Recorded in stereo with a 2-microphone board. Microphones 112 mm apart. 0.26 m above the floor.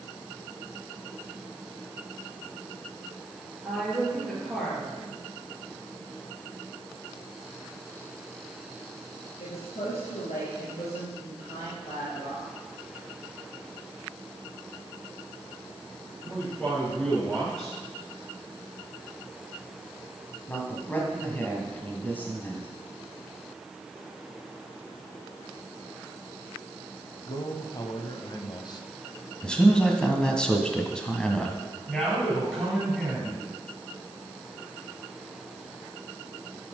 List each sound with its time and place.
3.6 s a woman speaking: centre (ahead or behind), 5 m
9.4 s a woman speaking: 75° left (ahead or behind), 4 m
16.2 s a man speaking: 5° left (ahead or behind), 4 m
20.5 s a man speaking: 15° left (ahead or behind), 1.8 m
27.2 s a man speaking: 40° left (ahead or behind), 1.4 m
29.4 s a man speaking: 5° left (ahead or behind), 1.5 m
31.9 s a man speaking: 5° left (ahead or behind), 6 m